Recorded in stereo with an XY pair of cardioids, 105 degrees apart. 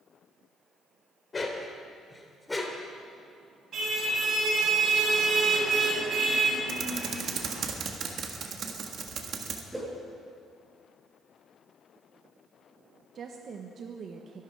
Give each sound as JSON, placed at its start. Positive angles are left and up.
{"t": 1.3, "sound": "a dog barking", "azimuth_deg": 25, "distance_m": 2.5}
{"t": 3.7, "sound": "a car horn", "azimuth_deg": -60, "distance_m": 5.5}
{"t": 6.7, "sound": "typing on a keyboard", "azimuth_deg": -65, "distance_m": 1.7}
{"t": 9.7, "sound": "a whoosh", "azimuth_deg": -10, "distance_m": 8.0}
{"t": 13.2, "sound": "a woman speaking", "azimuth_deg": -55, "distance_m": 1.2}